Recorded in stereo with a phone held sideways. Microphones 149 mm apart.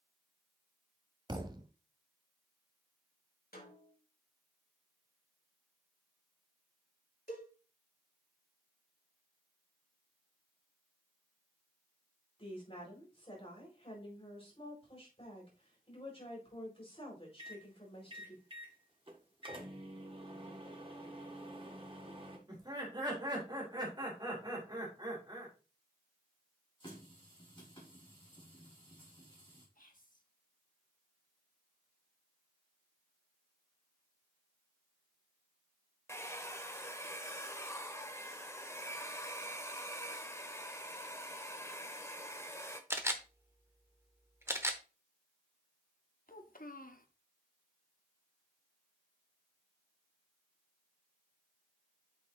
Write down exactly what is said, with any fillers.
"These, madam," said I, handing her a small plush bag, into which I had poured the salvage taken from my sticky... Yes. Papa.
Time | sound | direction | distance
1.3 | a thud | 30° right (ahead or behind) | 0.8 m
3.5 | a snare drum | 80° left | 3.5 m
7.3 | a cowbell | 70° left (ahead or behind) | 3 m
12.4 | a woman speaking | 40° left (ahead or behind) | 5 m
17.4 | a microwave | 35° right (ahead or behind) | 1.5 m
22.5 | laughter | 30° right (ahead or behind) | 3.5 m
26.8 | a running tap | 35° left (ahead or behind) | 4 m
29.8 | whispering | 65° left (ahead or behind) | 1.6 m
36.1 | a hair dryer | 20° left (ahead or behind) | 0.9 m
42.9 | a camera shutter | 15° right (ahead or behind) | 0.9 m
46.3 | a child speaking | 65° left (ahead or behind) | 1.1 m